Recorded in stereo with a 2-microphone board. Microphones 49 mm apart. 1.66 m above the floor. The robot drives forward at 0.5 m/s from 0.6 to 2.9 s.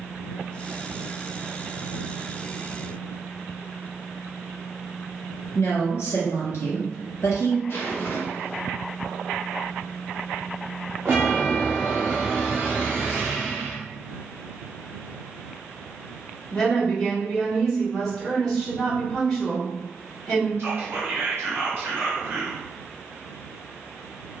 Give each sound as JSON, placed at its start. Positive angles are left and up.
{"t": 5.5, "sound": "a woman speaking", "side_deg": 70, "distance_m": 1.5}
{"t": 7.7, "sound": "a zipper", "side_deg": 45, "distance_m": 1.2}
{"t": 11.1, "sound": "a chime", "side_deg": -45, "distance_m": 1.1}
{"t": 16.5, "sound": "a woman speaking", "side_deg": 10, "distance_m": 1.6}
{"t": 20.6, "sound": "whispering", "side_deg": -45, "distance_m": 1.2}